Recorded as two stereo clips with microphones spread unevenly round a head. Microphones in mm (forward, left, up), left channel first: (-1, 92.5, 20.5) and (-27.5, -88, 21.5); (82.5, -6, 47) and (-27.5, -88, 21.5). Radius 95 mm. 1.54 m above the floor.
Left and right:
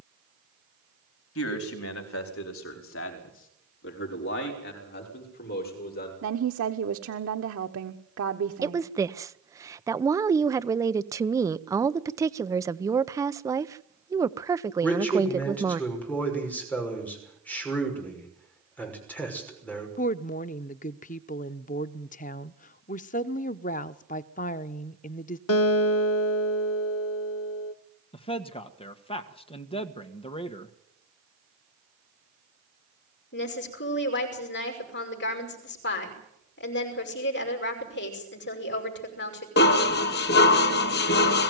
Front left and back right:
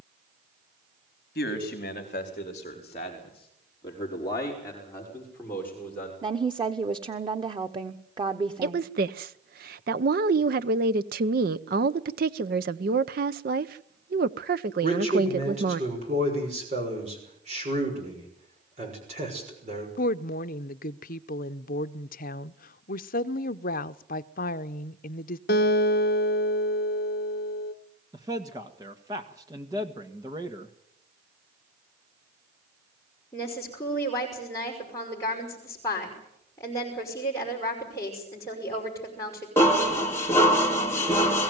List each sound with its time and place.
1.4 s a man speaking: 75° left, 4.5 m; by 6.1 s 120° left, 6.5 m
6.2 s a woman speaking: 90° right, 1.2 m
8.6 s a woman speaking: 170° right, 0.7 m
14.8 s a man speaking: 165° left, 6 m
20.0 s a woman speaking: 30° left, 0.7 m
25.5 s a guitar: 70° left, 1.4 m
28.1 s a man speaking: 145° left, 1.6 m
33.3 s a woman speaking: 110° left, 5.5 m
39.6 s dishes clattering: 110° left, 1.5 m